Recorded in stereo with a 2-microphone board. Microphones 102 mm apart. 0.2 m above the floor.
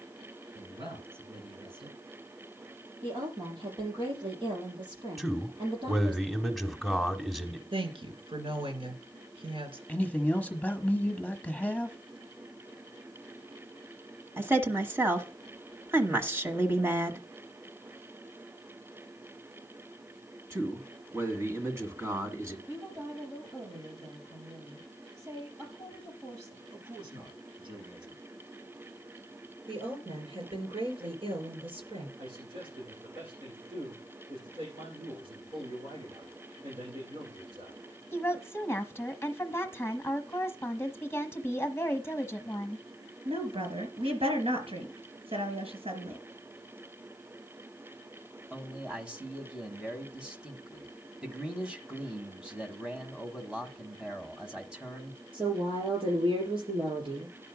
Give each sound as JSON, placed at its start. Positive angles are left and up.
{"t": 0.6, "sound": "a man speaking", "side_deg": -65, "distance_m": 3.5}
{"t": 3.0, "sound": "a woman speaking", "side_deg": -50, "distance_m": 6.5}
{"t": 5.2, "sound": "a man speaking", "side_deg": 0, "distance_m": 1.2}
{"t": 7.7, "sound": "a woman speaking", "side_deg": -60, "distance_m": 2.0}
{"t": 9.9, "sound": "a man speaking", "side_deg": 15, "distance_m": 1.2}
{"t": 14.4, "sound": "a woman speaking", "side_deg": -25, "distance_m": 1.3}
{"t": 20.5, "sound": "a man speaking", "side_deg": -25, "distance_m": 2.0}
{"t": 22.7, "sound": "a woman speaking", "side_deg": -30, "distance_m": 6.0}
{"t": 26.7, "sound": "a man speaking", "side_deg": -45, "distance_m": 9.0}
{"t": 29.7, "sound": "a woman speaking", "side_deg": -60, "distance_m": 4.0}
{"t": 32.2, "sound": "a man speaking", "side_deg": -55, "distance_m": 9.0}
{"t": 38.1, "sound": "a woman speaking", "side_deg": 25, "distance_m": 1.1}
{"t": 43.2, "sound": "a woman speaking", "side_deg": -65, "distance_m": 3.0}
{"t": 48.5, "sound": "a man speaking", "side_deg": -10, "distance_m": 1.2}
{"t": 55.3, "sound": "a woman speaking", "side_deg": -55, "distance_m": 4.0}